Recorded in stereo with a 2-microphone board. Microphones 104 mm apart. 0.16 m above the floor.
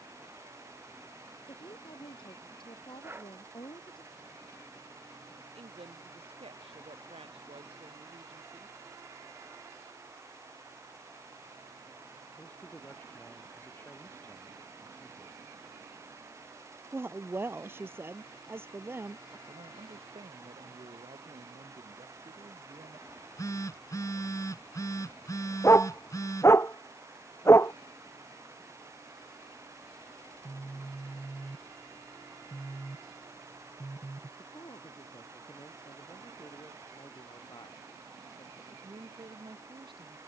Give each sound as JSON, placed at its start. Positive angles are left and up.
{"t": 1.5, "sound": "a woman speaking", "side_deg": 55}
{"t": 3.0, "sound": "breathing", "side_deg": -25}
{"t": 5.5, "sound": "a woman speaking", "side_deg": -80}
{"t": 12.4, "sound": "a man speaking", "side_deg": 20}
{"t": 16.9, "sound": "a woman speaking", "side_deg": -25}
{"t": 19.5, "sound": "a man speaking", "side_deg": -75}
{"t": 23.1, "sound": "a phone buzzing", "side_deg": 35}
{"t": 25.6, "sound": "a dog barking", "side_deg": 25}
{"t": 30.2, "sound": "a phone buzzing", "side_deg": 25}
{"t": 34.4, "sound": "a man speaking", "side_deg": 45}
{"t": 38.7, "sound": "a woman speaking", "side_deg": -55}